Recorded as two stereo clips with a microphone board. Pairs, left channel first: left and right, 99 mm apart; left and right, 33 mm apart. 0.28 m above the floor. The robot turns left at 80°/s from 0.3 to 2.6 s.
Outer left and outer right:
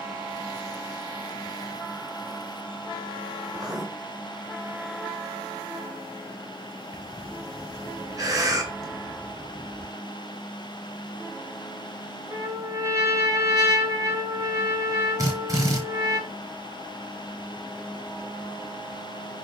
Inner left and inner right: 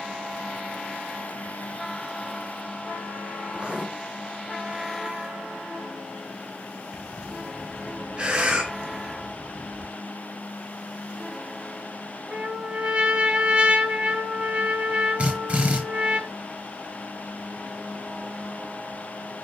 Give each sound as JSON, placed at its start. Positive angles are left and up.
{"t": 3.5, "sound": "writing", "side_deg": -40, "distance_m": 3.0}
{"t": 6.9, "sound": "breathing", "side_deg": -35, "distance_m": 2.5}
{"t": 12.3, "sound": "a trumpet", "side_deg": -35, "distance_m": 4.0}
{"t": 15.2, "sound": "a drill", "side_deg": -35, "distance_m": 5.0}